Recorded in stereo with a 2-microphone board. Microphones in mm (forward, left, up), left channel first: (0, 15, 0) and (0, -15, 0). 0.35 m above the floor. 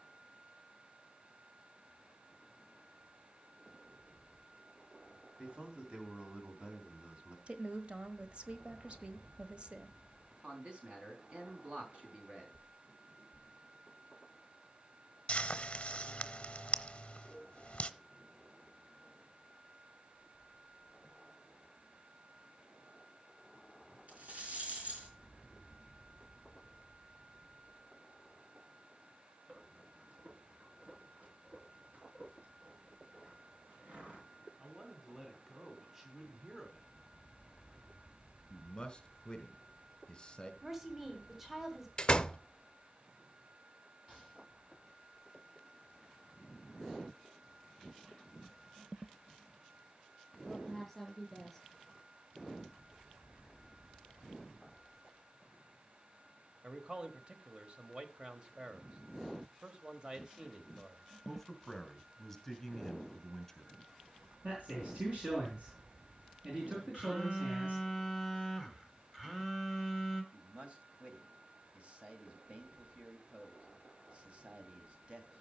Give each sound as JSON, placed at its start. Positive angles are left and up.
{"t": 5.4, "sound": "a man speaking", "side_deg": -30, "distance_m": 3.5}
{"t": 7.5, "sound": "a woman speaking", "side_deg": -40, "distance_m": 1.3}
{"t": 10.3, "sound": "a man speaking", "side_deg": -45, "distance_m": 3.5}
{"t": 15.3, "sound": "frying", "side_deg": 40, "distance_m": 0.7}
{"t": 17.3, "sound": "a cowbell", "side_deg": 0, "distance_m": 2.0}
{"t": 24.1, "sound": "a rattle", "side_deg": -60, "distance_m": 4.0}
{"t": 29.5, "sound": "breathing", "side_deg": -55, "distance_m": 4.5}
{"t": 34.6, "sound": "a man speaking", "side_deg": -15, "distance_m": 2.0}
{"t": 38.5, "sound": "a man speaking", "side_deg": 20, "distance_m": 1.5}
{"t": 40.6, "sound": "a woman speaking", "side_deg": -10, "distance_m": 1.8}
{"t": 42.0, "sound": "a door slam", "side_deg": 30, "distance_m": 0.6}
{"t": 44.1, "sound": "a gunshot", "side_deg": -30, "distance_m": 9.5}
{"t": 50.4, "sound": "a woman speaking", "side_deg": 5, "distance_m": 4.5}
{"t": 56.6, "sound": "a man speaking", "side_deg": -30, "distance_m": 1.4}
{"t": 61.2, "sound": "a man speaking", "side_deg": 10, "distance_m": 2.5}
{"t": 64.4, "sound": "a man speaking", "side_deg": -45, "distance_m": 4.0}
{"t": 66.9, "sound": "a phone buzzing", "side_deg": -10, "distance_m": 1.9}
{"t": 70.3, "sound": "a man speaking", "side_deg": -45, "distance_m": 2.5}